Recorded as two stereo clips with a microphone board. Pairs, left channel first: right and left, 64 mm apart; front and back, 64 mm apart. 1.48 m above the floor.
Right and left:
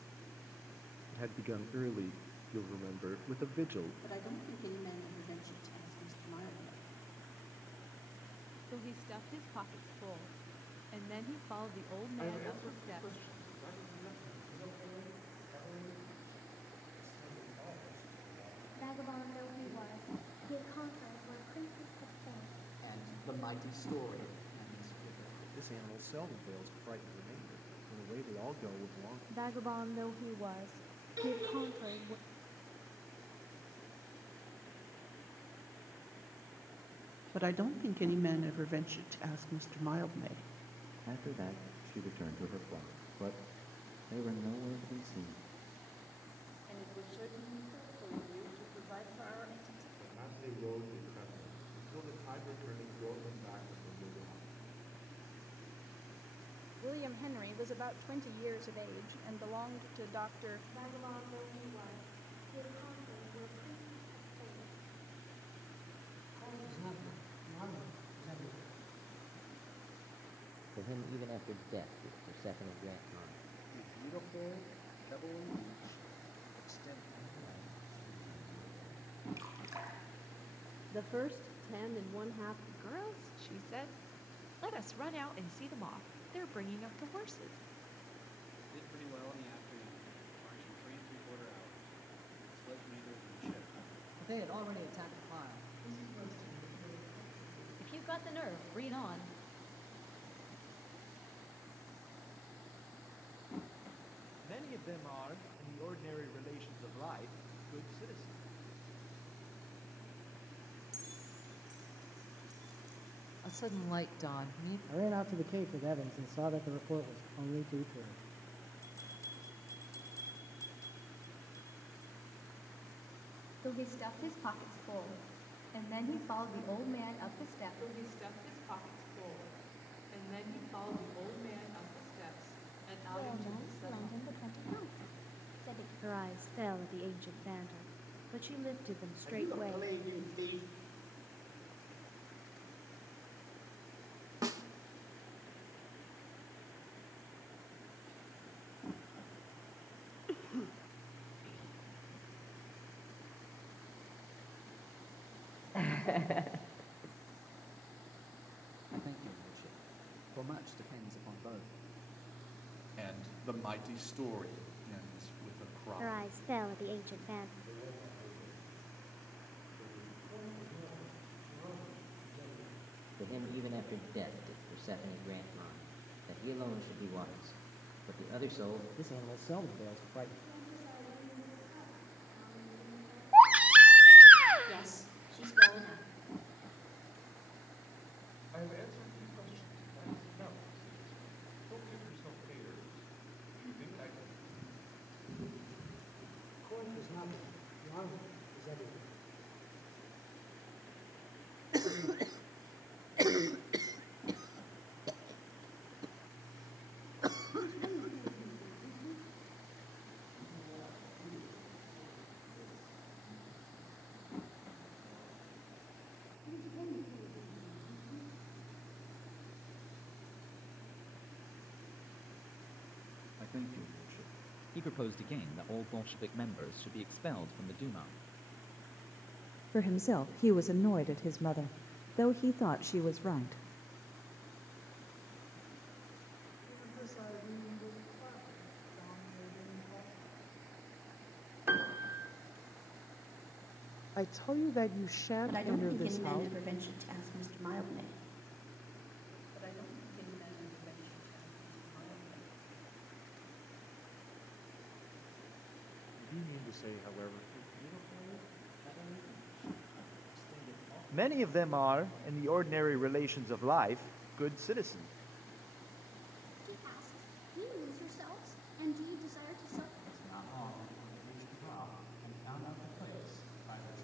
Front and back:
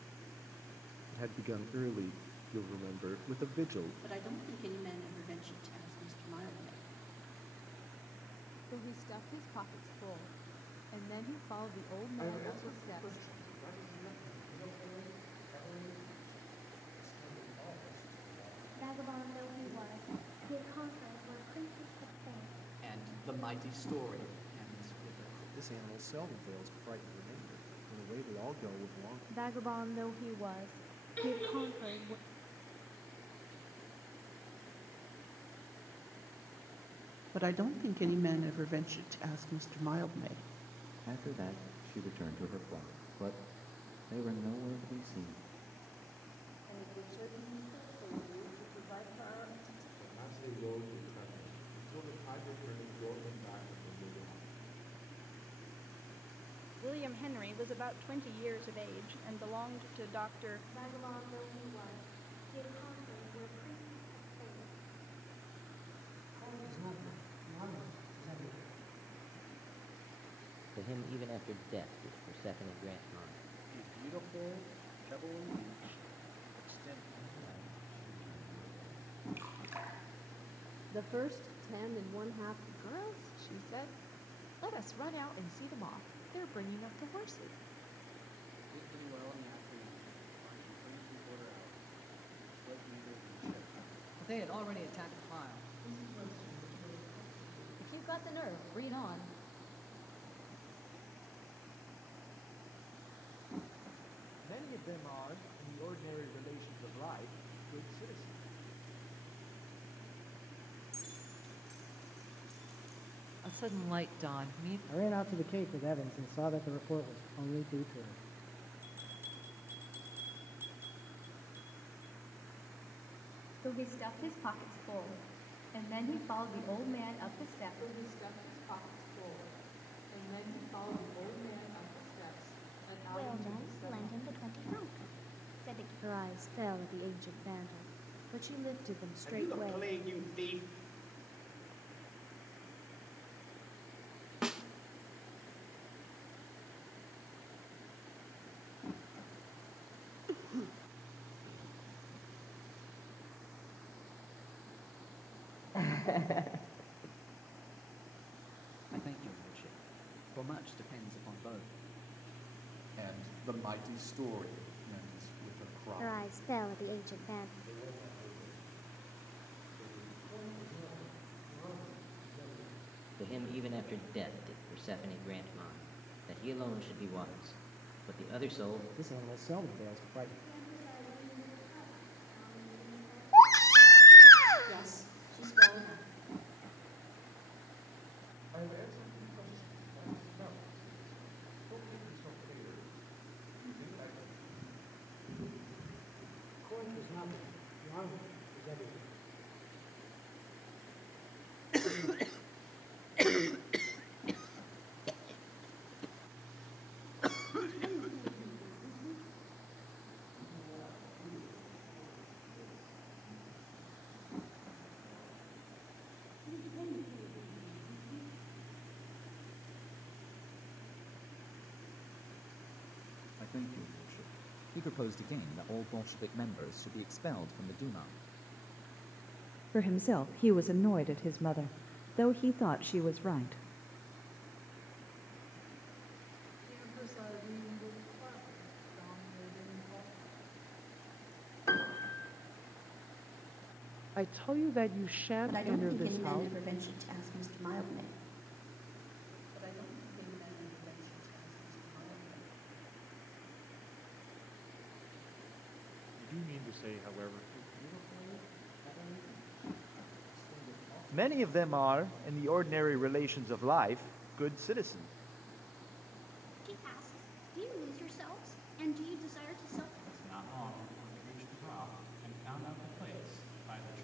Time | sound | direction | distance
1.1 | a man speaking | 145° left | 1.0 m
4.0 | a woman speaking | 95° right | 4.5 m
8.7 | a woman speaking | 15° left | 0.7 m
12.2 | a man speaking | 30° right | 4 m
14.2 | a man speaking | 45° left | 8 m
18.8 | a woman speaking | 135° right | 3.5 m
22.8 | a man speaking | 85° right | 3.5 m
25.6 | a man speaking | 145° left | 1.2 m
29.3 | a woman speaking | 120° left | 0.7 m
31.2 | a giggle | 70° left | 9 m
37.3 | a woman speaking | 140° left | 1.0 m
41.1 | a man speaking | 130° left | 1.5 m
46.7 | a woman speaking | 5° left | 4 m
50.0 | a man speaking | 30° left | 5 m
56.8 | a woman speaking | 120° left | 0.8 m
60.7 | a woman speaking | 60° left | 5.5 m
66.3 | a man speaking | 165° left | 9 m
70.8 | a man speaking | 115° left | 0.6 m
73.7 | a man speaking | 120° right | 2.5 m
77.1 | a man speaking | 65° left | 9 m
79.4 | dripping | 125° left | 5.5 m
80.9 | a woman speaking | 150° left | 0.9 m
82.7 | a woman speaking | 5° right | 1.1 m
88.7 | a man speaking | 175° right | 2.5 m
94.2 | a man speaking | 85° left | 1.9 m
95.8 | a woman speaking | 115° left | 8 m
97.8 | a woman speaking | 20° right | 2 m
104.4 | a man speaking | 10° right | 1.3 m
110.9 | keys jangling | 85° left | 9.5 m
113.4 | a woman speaking | 115° right | 1.1 m
114.9 | a man speaking | 60° left | 0.9 m
118.8 | a bell | 125° right | 7 m
123.6 | a woman speaking | 50° right | 2.5 m
127.8 | a woman speaking | 5° left | 6 m
133.1 | a woman speaking | 75° right | 1.7 m
136.0 | a woman speaking | 150° left | 1.3 m
139.2 | a man speaking | 80° left | 4 m
144.4 | a snare drum | 105° left | 1.1 m
150.3 | a cough | 160° right | 0.6 m
155.7 | laughter | 20° right | 1.0 m
158.9 | a man speaking | 75° left | 1.5 m
163.0 | a man speaking | 175° left | 2.5 m
166.0 | a woman speaking | 35° left | 0.7 m
167.6 | a man speaking | 115° left | 6 m
170.2 | a man speaking | 80° left | 7 m
173.2 | a man speaking | 105° left | 2 m
179.0 | a man speaking | 145° right | 1.0 m
180.4 | a woman speaking | 75° left | 5 m
183.3 | a baby crying | 25° left | 0.6 m
184.7 | a woman speaking | straight behind | 4.5 m
188.5 | a man speaking | 175° left | 6.5 m
194.4 | footsteps | 115° left | 5.5 m
196.6 | a man speaking | 60° right | 6 m
201.7 | a cough | 85° left | 0.9 m
207.5 | a man speaking | 90° right | 4.5 m
210.3 | a man speaking | 80° left | 9 m
216.4 | a man speaking | 65° right | 4 m
223.4 | a man speaking | 45° left | 1.8 m
224.8 | a man speaking | 25° right | 0.7 m
229.7 | a woman speaking | 55° right | 0.5 m
236.7 | a woman speaking | 105° right | 7 m
241.7 | a piano | 40° left | 4 m
244.2 | a woman speaking | 115° right | 0.5 m
245.5 | a woman speaking | 140° left | 3 m
249.5 | a woman speaking | 145° right | 6.5 m
256.2 | a man speaking | 115° right | 1.0 m
257.5 | a man speaking | straight ahead | 2.5 m
261.1 | a man speaking | 135° left | 0.6 m
266.6 | a woman speaking | 80° left | 3.5 m
270.0 | a man speaking | 90° right | 8.5 m